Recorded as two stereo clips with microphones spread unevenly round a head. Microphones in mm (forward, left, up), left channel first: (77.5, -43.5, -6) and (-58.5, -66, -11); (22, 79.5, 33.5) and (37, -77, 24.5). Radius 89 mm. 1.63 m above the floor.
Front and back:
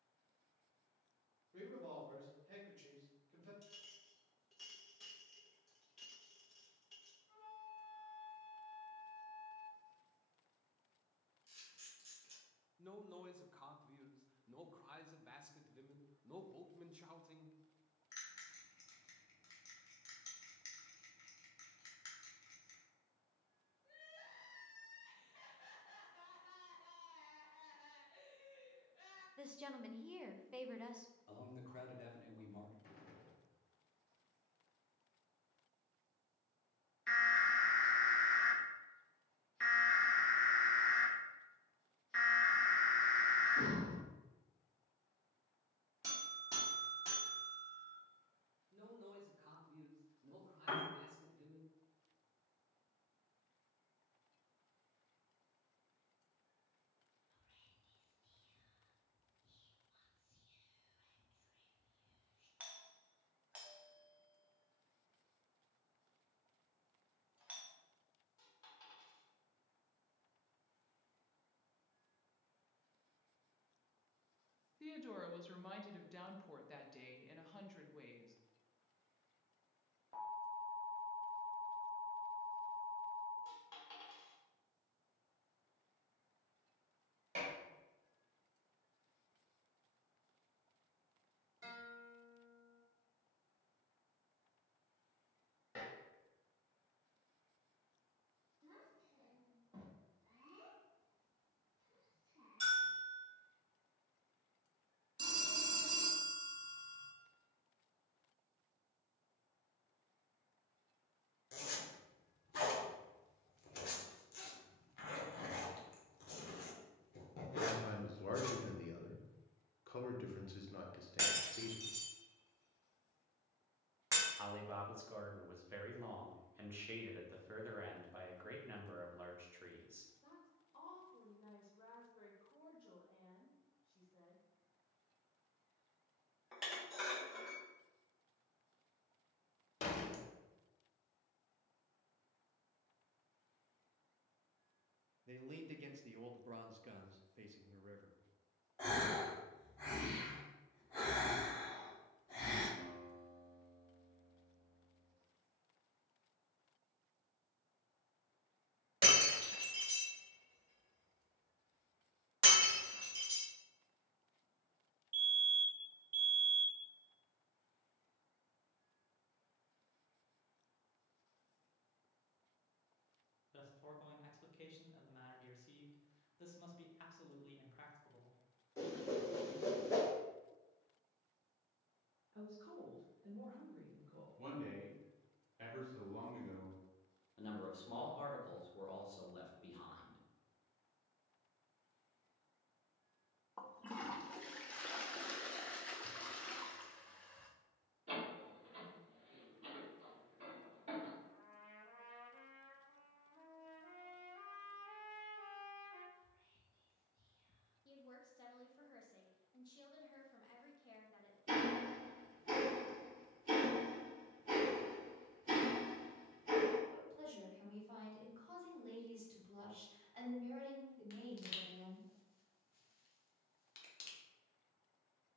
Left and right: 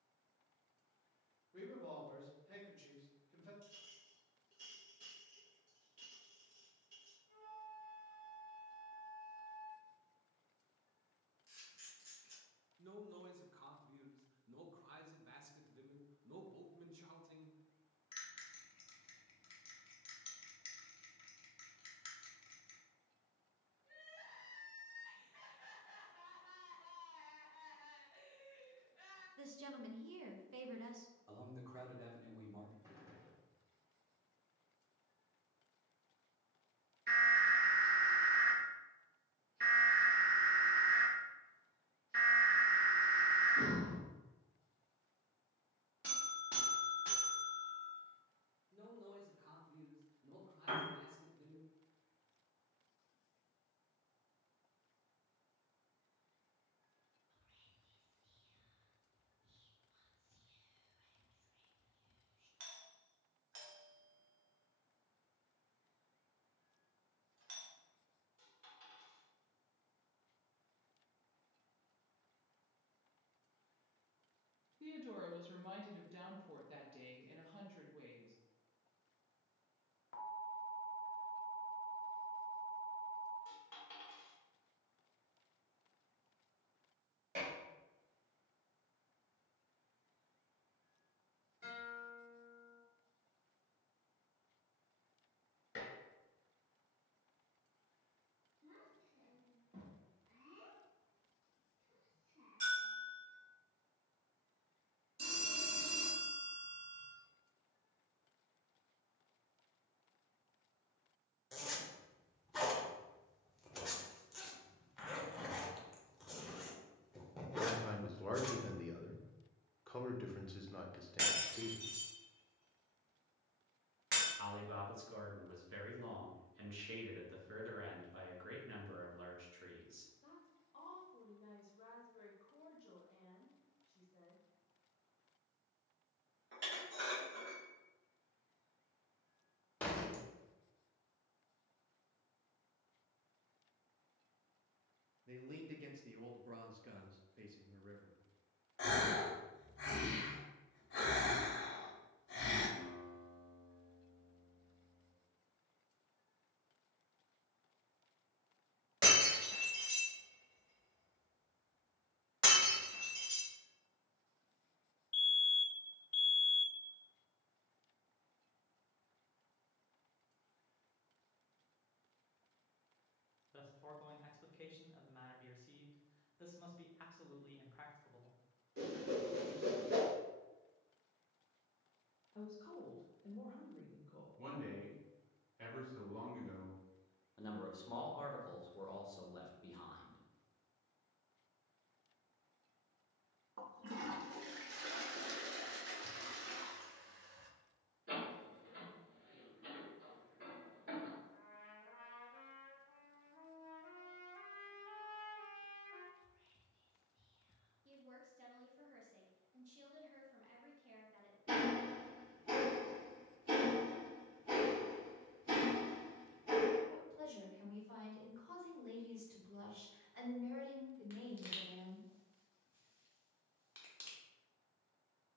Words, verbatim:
Three revolvers, handkerchiefs, confetti. No noise of cartwheels, no cries of basket women, no boatmen shouting. This gentleman here favored us. Along the crowded avenue we marked. No noise of cartwheels, no cries of basket women. Theodora was reminded of Downport that day in a hundred ways. One time was larger than the other. Color differences not distinguish species. Ali Baba's garden was very long and shaded at the further end by a great number of large trees. That's awfully nice raspberry cordial, Anne, she said. They leaned against the old bronze guns facing the river. The foregoing explication of the man he received, this must be absolutely impracticable. I was cold, and more hungry than cold. One day, ever so long ago, a number of small articles were also left behind. He had worked steadily for her sake, and shielded her from every care that it... What pleasure can we find in causing ladies to blush, and in meriting the name of a man?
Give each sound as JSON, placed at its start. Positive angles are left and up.
{"t": 1.5, "sound": "a man speaking", "azimuth_deg": -135, "distance_m": 1.6}
{"t": 3.6, "sound": "a clink", "azimuth_deg": -75, "distance_m": 1.0}
{"t": 7.3, "sound": "a flute", "azimuth_deg": -45, "distance_m": 1.3}
{"t": 11.5, "sound": "a camera shutter", "azimuth_deg": -125, "distance_m": 1.4}
{"t": 12.8, "sound": "a man speaking", "azimuth_deg": -90, "distance_m": 0.5}
{"t": 18.1, "sound": "a bell", "azimuth_deg": 60, "distance_m": 0.5}
{"t": 23.8, "sound": "crying", "azimuth_deg": 5, "distance_m": 1.6}
{"t": 29.4, "sound": "a woman speaking", "azimuth_deg": -90, "distance_m": 0.5}
{"t": 31.3, "sound": "a man speaking", "azimuth_deg": -10, "distance_m": 0.9}
{"t": 32.8, "sound": "a gunshot", "azimuth_deg": -10, "distance_m": 0.9}
{"t": 37.1, "sound": "an alarm", "azimuth_deg": -75, "distance_m": 1.5}
{"t": 43.6, "sound": "breathing", "azimuth_deg": -30, "distance_m": 1.7}
{"t": 46.0, "sound": "a buzzer", "azimuth_deg": -160, "distance_m": 1.2}
{"t": 48.7, "sound": "a man speaking", "azimuth_deg": -150, "distance_m": 0.7}
{"t": 50.7, "sound": "a piano", "azimuth_deg": -50, "distance_m": 1.3}
{"t": 57.3, "sound": "whispering", "azimuth_deg": -35, "distance_m": 1.1}
{"t": 62.6, "sound": "a doorbell", "azimuth_deg": -90, "distance_m": 0.9}
{"t": 68.4, "sound": "a dropped coin", "azimuth_deg": -50, "distance_m": 2.0}
{"t": 74.8, "sound": "a woman speaking", "azimuth_deg": -70, "distance_m": 0.5}
{"t": 80.1, "sound": "an alarm", "azimuth_deg": 125, "distance_m": 0.7}
{"t": 83.5, "sound": "a dropped coin", "azimuth_deg": 40, "distance_m": 1.1}
{"t": 87.3, "sound": "dishes clattering", "azimuth_deg": -140, "distance_m": 1.5}
{"t": 91.6, "sound": "a guitar", "azimuth_deg": -150, "distance_m": 1.2}
{"t": 95.8, "sound": "dishes clattering", "azimuth_deg": 110, "distance_m": 1.1}
{"t": 98.6, "sound": "a child speaking", "azimuth_deg": -130, "distance_m": 1.1}
{"t": 102.6, "sound": "a bell", "azimuth_deg": -130, "distance_m": 1.4}
{"t": 105.2, "sound": "a phone ringing", "azimuth_deg": -130, "distance_m": 0.6}
{"t": 111.5, "sound": "a zipper", "azimuth_deg": 5, "distance_m": 0.8}
{"t": 117.6, "sound": "a man speaking", "azimuth_deg": 10, "distance_m": 0.7}
{"t": 121.2, "sound": "breaking glass", "azimuth_deg": -105, "distance_m": 1.1}
{"t": 124.4, "sound": "a man speaking", "azimuth_deg": -95, "distance_m": 0.9}
{"t": 130.2, "sound": "a woman speaking", "azimuth_deg": 55, "distance_m": 0.8}
{"t": 136.5, "sound": "dishes clattering", "azimuth_deg": -85, "distance_m": 1.1}
{"t": 139.8, "sound": "a door slam", "azimuth_deg": 20, "distance_m": 0.6}
{"t": 145.3, "sound": "a man speaking", "azimuth_deg": -130, "distance_m": 0.5}
{"t": 148.8, "sound": "a gasp", "azimuth_deg": 85, "distance_m": 0.7}
{"t": 152.8, "sound": "a guitar", "azimuth_deg": 10, "distance_m": 1.1}
{"t": 159.0, "sound": "breaking glass", "azimuth_deg": -140, "distance_m": 1.6}
{"t": 165.1, "sound": "a fire alarm", "azimuth_deg": -175, "distance_m": 1.1}
{"t": 173.5, "sound": "a man speaking", "azimuth_deg": 20, "distance_m": 0.7}
{"t": 178.8, "sound": "a whoosh", "azimuth_deg": -60, "distance_m": 1.0}
{"t": 182.3, "sound": "a woman speaking", "azimuth_deg": 160, "distance_m": 0.5}
{"t": 184.4, "sound": "a man speaking", "azimuth_deg": -130, "distance_m": 1.5}
{"t": 187.4, "sound": "a man speaking", "azimuth_deg": 35, "distance_m": 0.7}
{"t": 193.6, "sound": "a toilet flushing", "azimuth_deg": -75, "distance_m": 0.6}
{"t": 198.1, "sound": "a door slam", "azimuth_deg": -130, "distance_m": 1.5}
{"t": 201.2, "sound": "a trumpet", "azimuth_deg": 50, "distance_m": 0.9}
{"t": 206.2, "sound": "whispering", "azimuth_deg": -155, "distance_m": 1.3}
{"t": 207.8, "sound": "a woman speaking", "azimuth_deg": -45, "distance_m": 0.8}
{"t": 211.5, "sound": "ticking", "azimuth_deg": -150, "distance_m": 1.8}
{"t": 216.9, "sound": "a woman speaking", "azimuth_deg": -125, "distance_m": 1.7}
{"t": 221.1, "sound": "a pop", "azimuth_deg": -5, "distance_m": 0.8}
{"t": 223.8, "sound": "a finger snap", "azimuth_deg": 155, "distance_m": 0.5}